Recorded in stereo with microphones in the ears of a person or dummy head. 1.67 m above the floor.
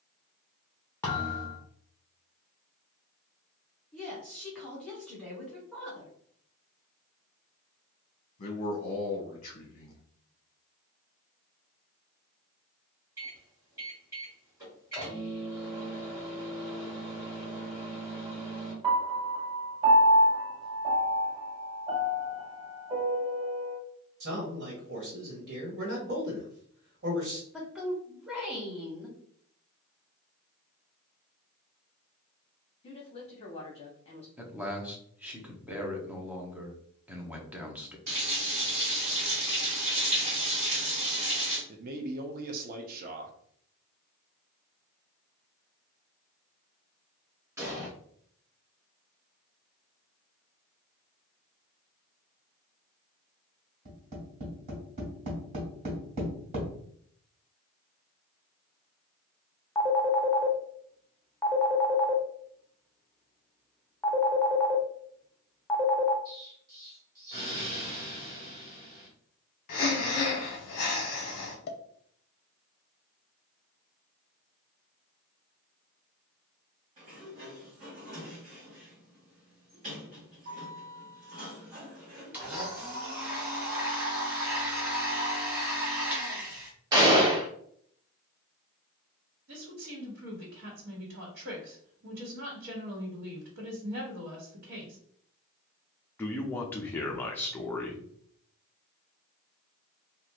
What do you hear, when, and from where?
1.0 s a thud: centre (ahead or behind), 1.0 m
3.9 s a woman speaking: 5° left (ahead or behind), 1.1 m
8.4 s a man speaking: 40° left (ahead or behind), 1.2 m
13.2 s a microwave: 15° right (ahead or behind), 2 m
18.8 s a piano: 25° right (ahead or behind), 1.1 m
24.2 s a man speaking: 65° right (ahead or behind), 1.5 m
27.5 s a woman speaking: 5° right (ahead or behind), 0.8 m
32.8 s a woman speaking: 30° left (ahead or behind), 1.6 m
34.4 s a man speaking: 10° right (ahead or behind), 0.9 m
38.1 s a running tap: 30° right (ahead or behind), 0.8 m
41.7 s a man speaking: 50° right (ahead or behind), 0.6 m
47.6 s an explosion: 20° right (ahead or behind), 1.5 m
53.9 s tapping: 40° right (ahead or behind), 1.9 m
59.8 s a phone ringing: 5° left (ahead or behind), 0.6 m
66.2 s an explosion: 25° right (ahead or behind), 1.4 m
69.7 s breathing: 50° left (ahead or behind), 0.9 m
71.7 s a pop: 50° left (ahead or behind), 0.5 m
77.0 s a sliding door: 40° right (ahead or behind), 1.8 m
82.3 s a blender: 15° right (ahead or behind), 0.6 m
86.9 s a gunshot: 25° right (ahead or behind), 0.8 m
89.5 s a woman speaking: 70° right (ahead or behind), 1.4 m
96.2 s a man speaking: 10° left (ahead or behind), 0.6 m